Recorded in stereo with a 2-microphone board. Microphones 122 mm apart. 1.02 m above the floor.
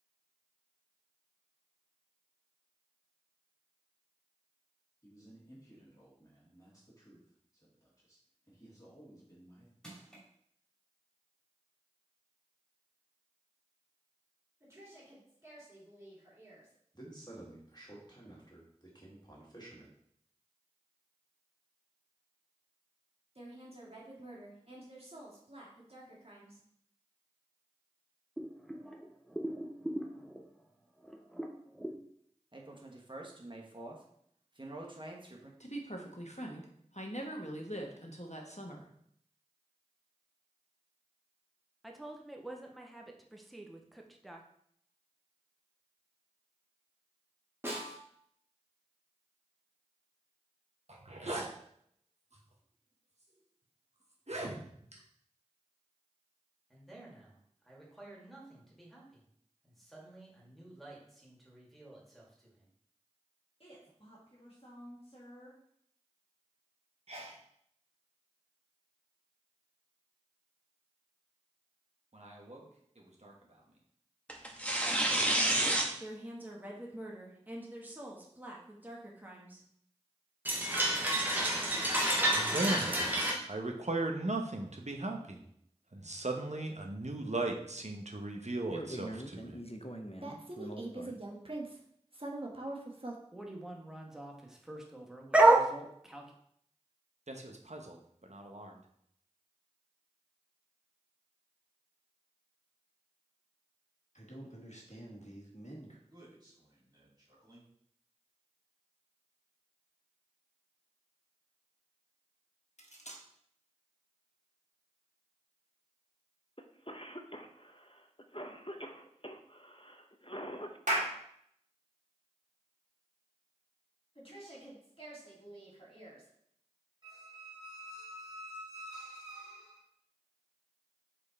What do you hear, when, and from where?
5.0 s a man speaking: 30° left (ahead or behind), 2.5 m
9.8 s crushing: 5° left (ahead or behind), 2.5 m
14.6 s a woman speaking: 25° right (ahead or behind), 3 m
16.9 s a man speaking: 35° left (ahead or behind), 2 m
23.4 s a woman speaking: 55° right (ahead or behind), 2 m
28.4 s boiling: centre (ahead or behind), 0.7 m
32.5 s a man speaking: 40° right (ahead or behind), 1.1 m
35.6 s a woman speaking: 65° left (ahead or behind), 1.1 m
41.8 s a woman speaking: centre (ahead or behind), 0.7 m
47.6 s a snare drum: 20° right (ahead or behind), 2.0 m
50.9 s a zipper: 65° right (ahead or behind), 1.2 m
56.7 s a man speaking: centre (ahead or behind), 1.9 m
63.6 s a woman speaking: 50° left (ahead or behind), 1.5 m
67.1 s a sneeze: 60° right (ahead or behind), 0.7 m
72.1 s a man speaking: 65° right (ahead or behind), 1.2 m
74.3 s tearing paper: 10° left (ahead or behind), 0.8 m
76.0 s a woman speaking: 15° right (ahead or behind), 1.0 m
80.5 s a chime: 15° right (ahead or behind), 1.2 m
82.3 s a man speaking: 70° right (ahead or behind), 0.8 m
88.7 s a man speaking: 55° left (ahead or behind), 0.7 m
90.2 s a woman speaking: 50° right (ahead or behind), 1.2 m
93.3 s a man speaking: 5° right (ahead or behind), 1.0 m
95.3 s a dog barking: 10° right (ahead or behind), 0.7 m
97.3 s a man speaking: 65° right (ahead or behind), 0.9 m
104.2 s a man speaking: 70° left (ahead or behind), 1.6 m
106.1 s a man speaking: 35° right (ahead or behind), 3 m
112.8 s cutlery clinking: 70° left (ahead or behind), 0.9 m
116.6 s a cough: 45° left (ahead or behind), 0.7 m
120.9 s a clap: 85° right, 2 m
124.2 s a woman speaking: 50° left (ahead or behind), 3 m
127.0 s a squeak: 35° right (ahead or behind), 3 m